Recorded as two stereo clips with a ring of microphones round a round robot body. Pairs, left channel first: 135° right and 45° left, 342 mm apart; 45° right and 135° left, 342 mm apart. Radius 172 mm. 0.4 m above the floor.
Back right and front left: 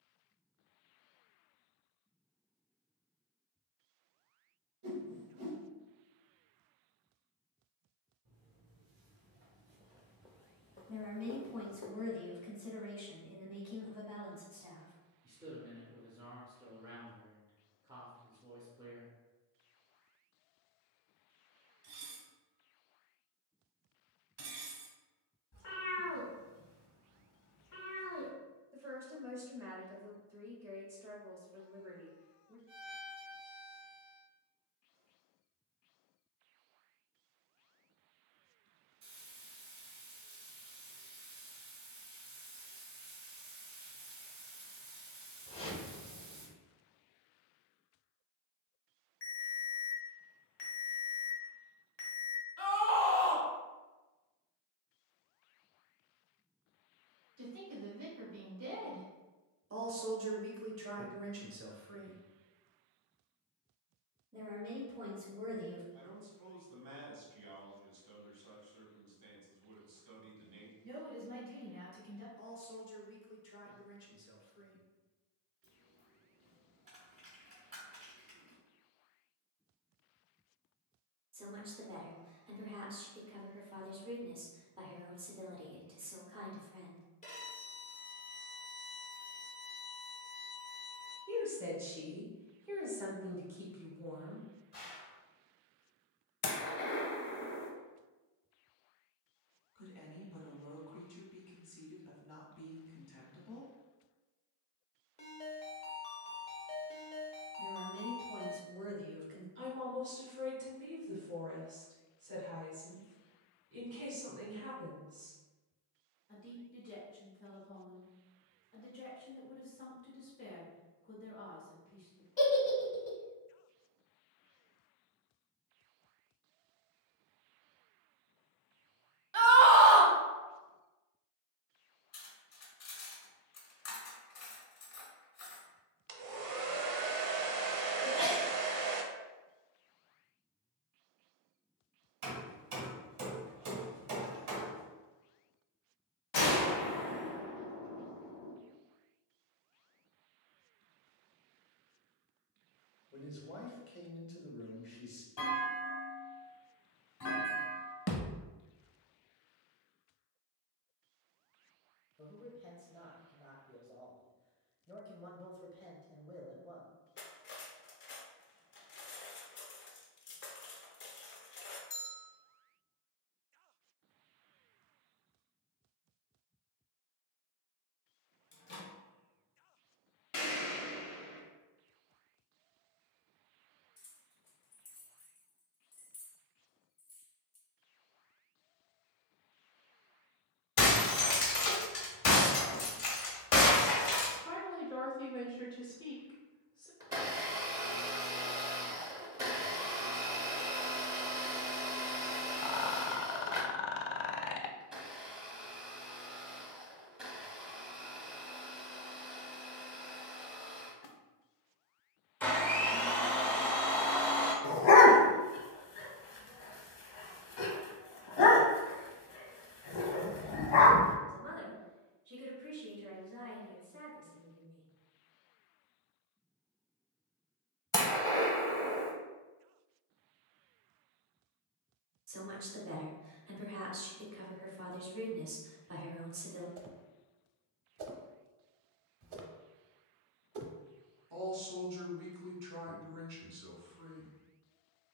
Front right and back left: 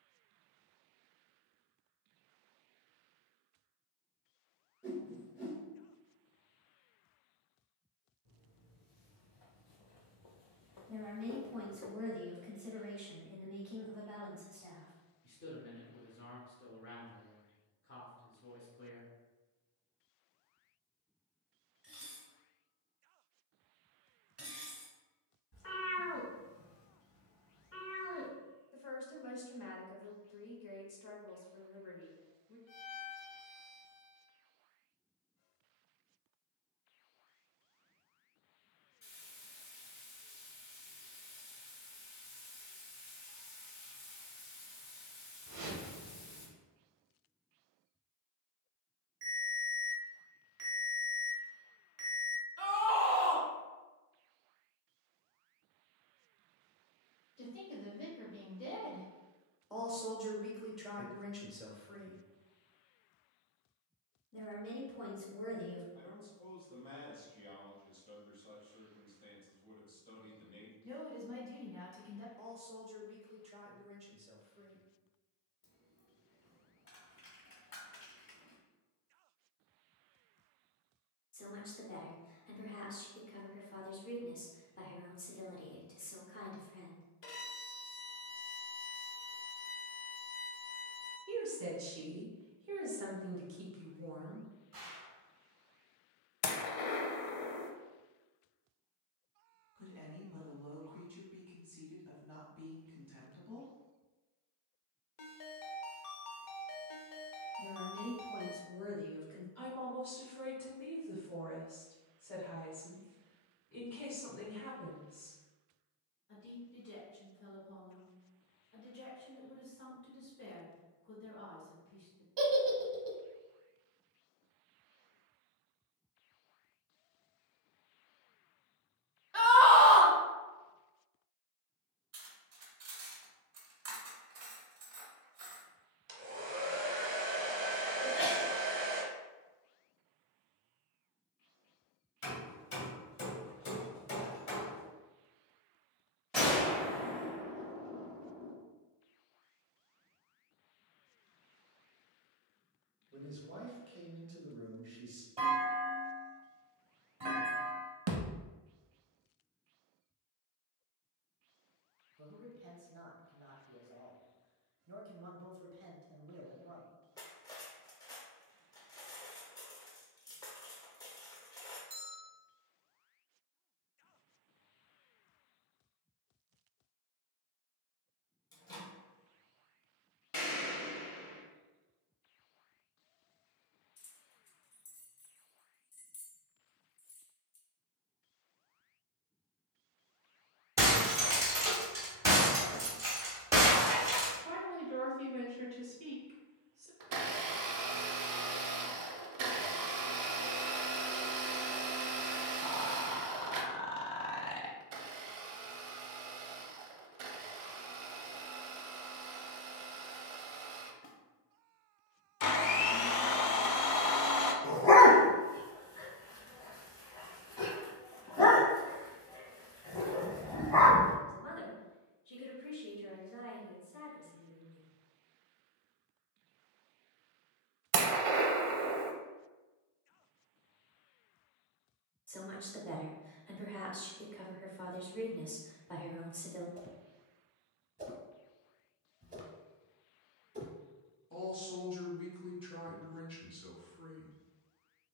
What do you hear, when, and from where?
4.8 s a whoosh: 35° left, 1.9 m
8.2 s footsteps: straight ahead, 1.5 m; by 11.9 s 105° right, 1.1 m
10.9 s a woman speaking: 135° right, 1.8 m
15.2 s a man speaking: 25° right, 0.9 m
21.8 s dishes clattering: 50° left, 1.0 m
25.5 s a cat meowing: 95° right, 1.6 m
28.7 s a woman speaking: 35° right, 1.1 m
32.7 s a violin: 35° right, 0.9 m
39.0 s frying: 10° left, 1.8 m
45.5 s a whoosh: 155° left, 0.8 m
49.2 s a ringtone: 175° left, 1.2 m
52.6 s a scream: 100° right, 1.3 m
57.4 s a woman speaking: 20° left, 1.3 m
59.7 s a man speaking: 45° left, 0.9 m
64.3 s a woman speaking: 25° right, 1.0 m
65.9 s a man speaking: 25° left, 1.5 m
70.8 s a woman speaking: 65° left, 1.3 m
72.4 s a man speaking: 165° right, 1.0 m
75.6 s a dropped coin: 25° right, 1.9 m
81.3 s a woman speaking: 10° right, 1.0 m
87.2 s a violin: 65° right, 1.3 m
91.3 s a woman speaking: 125° left, 0.9 m
94.7 s a gunshot: straight behind, 1.4 m
96.4 s a gunshot: 75° right, 0.6 m
99.8 s a woman speaking: 140° right, 1.8 m
105.2 s a ringtone: 65° right, 0.6 m
107.6 s a woman speaking: 30° left, 1.7 m
109.5 s a woman speaking: 35° left, 1.5 m
116.3 s a woman speaking: 80° right, 1.2 m
122.4 s a giggle: 155° left, 0.9 m
129.3 s a scream: 40° left, 1.1 m
132.1 s cutlery clinking: straight behind, 1.0 m
136.1 s a hair dryer: 70° left, 0.6 m
138.0 s a sneeze: 20° right, 1.5 m
142.2 s hammering: 5° left, 1.9 m
146.3 s a gunshot: 135° right, 1.2 m
153.1 s a man speaking: straight behind, 1.2 m
155.4 s a clunk: 155° right, 1.8 m
158.1 s a thud: 165° left, 0.9 m
162.2 s a man speaking: 150° left, 0.9 m
167.2 s cutlery clinking: 115° right, 0.5 m
171.9 s a bell: 160° right, 0.6 m
178.5 s a microwave: 115° right, 1.0 m
180.3 s an explosion: 95° right, 1.3 m
184.0 s keys jangling: 70° right, 1.3 m
190.8 s breaking glass: 145° right, 1.4 m
194.4 s a woman speaking: 170° left, 0.9 m
197.0 s a blender: 125° left, 0.6 m
202.6 s a rattle: 120° right, 0.5 m
204.8 s a blender: 135° left, 0.6 m
211.0 s a splash: 115° right, 0.5 m
212.4 s a blender: 50° right, 0.5 m
214.6 s a dog barking: 125° right, 0.9 m
221.2 s a woman speaking: 10° right, 1.7 m
227.9 s a gunshot: 145° left, 0.7 m
232.3 s a woman speaking: 40° left, 1.0 m
236.8 s a whoosh: 65° left, 0.7 m
241.3 s a man speaking: 30° left, 1.8 m